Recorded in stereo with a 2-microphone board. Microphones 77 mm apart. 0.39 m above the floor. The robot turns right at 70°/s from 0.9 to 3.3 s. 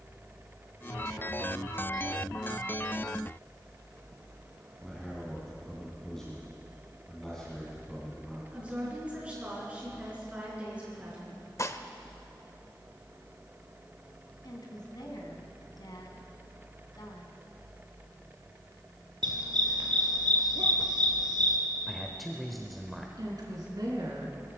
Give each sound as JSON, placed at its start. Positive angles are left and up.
{"t": 4.8, "sound": "a man speaking", "side_deg": 5, "distance_m": 3.5}
{"t": 8.5, "sound": "a woman speaking", "side_deg": -15, "distance_m": 6.0}
{"t": 11.6, "sound": "dishes clattering", "side_deg": 40, "distance_m": 0.7}
{"t": 14.4, "sound": "a woman speaking", "side_deg": 60, "distance_m": 3.0}
{"t": 19.2, "sound": "a dog barking", "side_deg": -75, "distance_m": 1.9}
{"t": 21.9, "sound": "a man speaking", "side_deg": 0, "distance_m": 1.0}
{"t": 23.2, "sound": "a woman speaking", "side_deg": -55, "distance_m": 4.0}